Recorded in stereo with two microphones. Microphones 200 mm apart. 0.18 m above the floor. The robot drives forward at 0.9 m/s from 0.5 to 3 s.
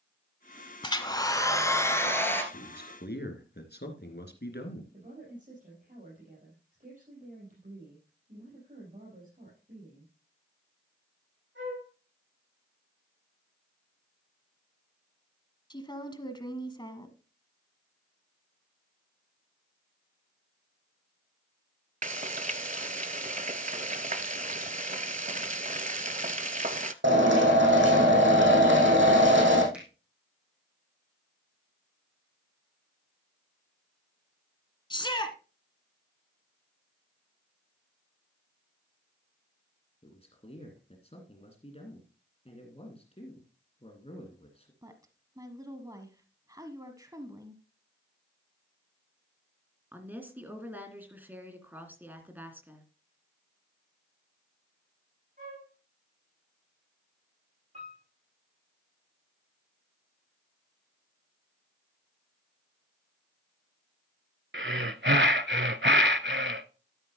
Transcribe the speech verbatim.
It's clear that something must be done. The brother and sister cowered together, scarcely daring to breathe. You might have heard Barbara's heart beating. She fell into a dreamy sad. It was clear that something must be done, and at once, too, or ruin would. But, my little wife, how you are trembling. On this, the overlanders were ferried across the Athabasca.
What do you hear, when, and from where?
0.8 s a hair dryer: 25° left (ahead or behind), 1.0 m; by 2.4 s 10° left (ahead or behind), 2 m
2.5 s a man speaking: 55° left (ahead or behind), 2.5 m; by 4.8 s 60° left (ahead or behind), 2.5 m
4.9 s a woman speaking: 40° right (ahead or behind), 6.5 m
11.6 s a flute: 65° right (ahead or behind), 6 m
15.7 s a woman speaking: 25° left (ahead or behind), 1.4 m
22.0 s frying: 40° right (ahead or behind), 0.6 m
27.0 s a drill: 70° right (ahead or behind), 3.5 m
29.7 s a finger snap: 5° right (ahead or behind), 5 m
34.9 s a shout: 25° left (ahead or behind), 1.5 m
40.0 s a man speaking: 30° left (ahead or behind), 2 m
44.8 s a woman speaking: 20° right (ahead or behind), 1.1 m
49.9 s a woman speaking: 10° right (ahead or behind), 2.5 m
55.4 s a flute: 45° right (ahead or behind), 6.5 m
57.7 s a piano: 40° right (ahead or behind), 7.5 m
64.5 s breathing: 70° right (ahead or behind), 0.7 m